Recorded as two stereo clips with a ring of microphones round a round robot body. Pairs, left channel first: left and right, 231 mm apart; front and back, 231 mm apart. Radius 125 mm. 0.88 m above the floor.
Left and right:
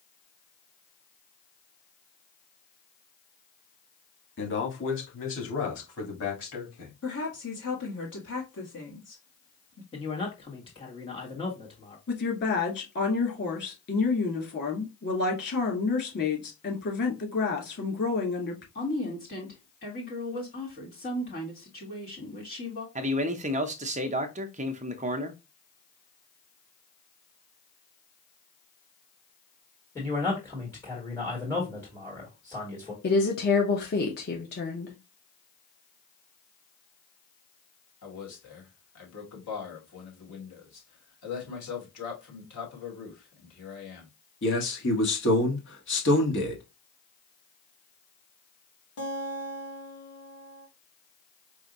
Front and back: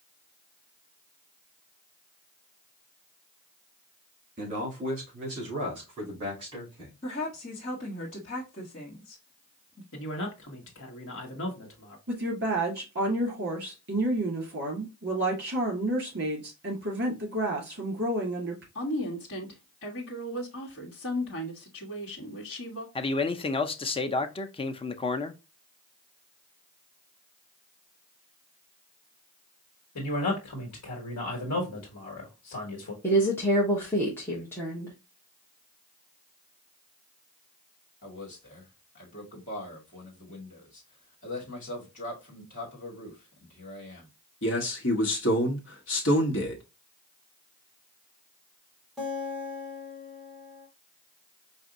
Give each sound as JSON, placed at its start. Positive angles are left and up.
{"t": 4.4, "sound": "a man speaking", "azimuth_deg": 125, "distance_m": 2.0}
{"t": 7.0, "sound": "a woman speaking", "azimuth_deg": 60, "distance_m": 1.5}
{"t": 9.9, "sound": "a man speaking", "azimuth_deg": 25, "distance_m": 1.4}
{"t": 12.1, "sound": "a woman speaking", "azimuth_deg": 130, "distance_m": 2.0}
{"t": 18.8, "sound": "a woman speaking", "azimuth_deg": 35, "distance_m": 1.5}
{"t": 22.9, "sound": "a man speaking", "azimuth_deg": -50, "distance_m": 0.6}
{"t": 29.9, "sound": "a man speaking", "azimuth_deg": 10, "distance_m": 1.6}
{"t": 33.0, "sound": "a woman speaking", "azimuth_deg": 75, "distance_m": 1.0}
{"t": 38.0, "sound": "a man speaking", "azimuth_deg": 60, "distance_m": 2.0}
{"t": 44.4, "sound": "a man speaking", "azimuth_deg": 45, "distance_m": 1.4}
{"t": 49.0, "sound": "a guitar", "azimuth_deg": 90, "distance_m": 1.5}